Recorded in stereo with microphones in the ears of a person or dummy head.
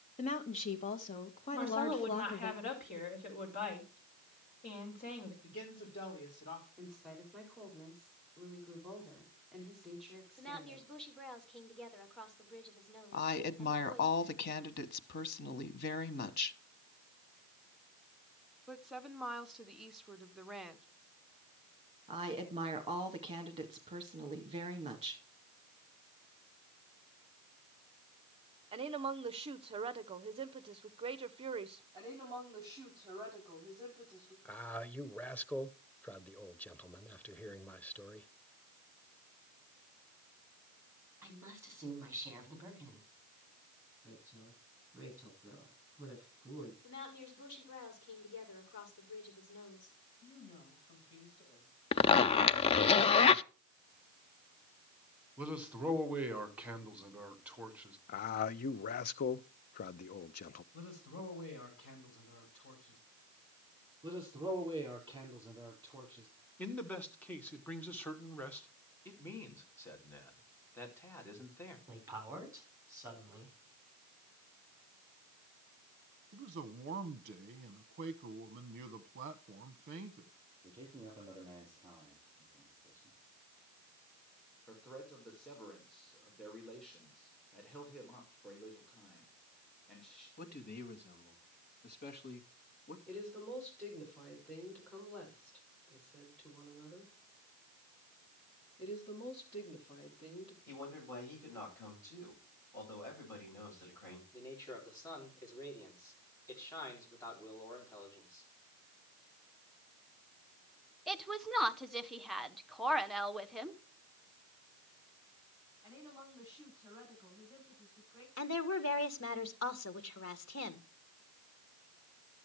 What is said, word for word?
The mountain sheep also, quite a large Marcella would flock not of have it them. up here if it would bite. And saying that, In spite of my coldness, Louis grew bolder, and his nature The mountaineer's expanded. bushy brows came together across the bridge of his nose. I admire all the candidates personally very much. But seven miles to the eastward of the ranch. I admire all the candidates personally very much. And in among the shoots heretical, his impetus with greater furies. And in among the shoots heretical, his impetus with... Ah, you rascal, cried the old gentleman after hearing my story. I must assume my share of the Birkenhead. Rachel, Rachel, girl, what a fool. The mountaineer's bushy brows came together across the bridge of his nose. You know from beast to earth. Let us throw away our candles and our torches. Ah, you rascal, cried the old gentleman. Let us throw away our candles and our torches. Let us throw away our candles and our torches. In the best case, it brings a certain rest. It means, said Ned, that Tad isn't there. Powered? Suddenly. It was a warm day, and a Quaker woman near the platform fainted. You're taking up another man's time. Her threat of the severance of their relations had held him up for a little time. And she... What do they resemble? Especially, what... It is the most dignified thing to come last, they said to one another. It is the most dignified thing to... He wondered why he could not come too, although everybody knows that a crane... The nature of the sun is radiance. It shines without will or intelligence. It was not as if he had Coronel with him. And in among the shoots heretical, his impetus was great. And there were various matters also which harassed him.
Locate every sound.
0.2 s a woman speaking: 40° left (ahead or behind), 1.5 m
1.5 s a woman speaking: 45° left (ahead or behind), 4 m
5.4 s a man speaking: 30° left (ahead or behind), 4.5 m
6.8 s a woman speaking: centre (ahead or behind), 3 m
10.4 s a woman speaking: 5° left (ahead or behind), 2.5 m
13.1 s a woman speaking: 60° left (ahead or behind), 1.2 m
18.7 s a woman speaking: centre (ahead or behind), 1.2 m
22.1 s a woman speaking: 30° right (ahead or behind), 2 m
28.7 s a woman speaking: 30° right (ahead or behind), 0.8 m
31.9 s a woman speaking: 20° right (ahead or behind), 10 m
34.5 s a man speaking: 10° left (ahead or behind), 0.9 m
41.2 s a woman speaking: 15° right (ahead or behind), 4 m
44.0 s a woman speaking: 15° right (ahead or behind), 9 m
46.8 s a woman speaking: 55° left (ahead or behind), 6 m
50.2 s a man speaking: 30° left (ahead or behind), 7 m
51.9 s a zipper: 30° left (ahead or behind), 0.6 m
55.4 s a man speaking: 10° right (ahead or behind), 1.7 m
58.1 s a man speaking: 50° left (ahead or behind), 0.6 m
60.7 s a man speaking: 70° left (ahead or behind), 5.5 m
64.0 s a man speaking: 25° right (ahead or behind), 4.5 m
66.6 s a man speaking: 10° left (ahead or behind), 1.8 m
69.0 s a man speaking: 15° left (ahead or behind), 2.5 m
71.9 s a man speaking: 15° right (ahead or behind), 4 m
76.3 s a man speaking: 50° right (ahead or behind), 0.9 m
80.6 s a man speaking: 25° right (ahead or behind), 3.5 m
84.7 s a man speaking: centre (ahead or behind), 2.5 m
90.4 s a man speaking: 50° left (ahead or behind), 1.9 m
93.1 s a woman speaking: 10° left (ahead or behind), 5 m
98.8 s a woman speaking: 30° left (ahead or behind), 3 m
100.7 s a man speaking: 15° left (ahead or behind), 9 m
104.3 s a man speaking: 20° left (ahead or behind), 3.5 m
111.1 s a woman speaking: centre (ahead or behind), 1.1 m
115.8 s a woman speaking: 15° right (ahead or behind), 9.5 m
118.4 s a woman speaking: 80° left, 1.7 m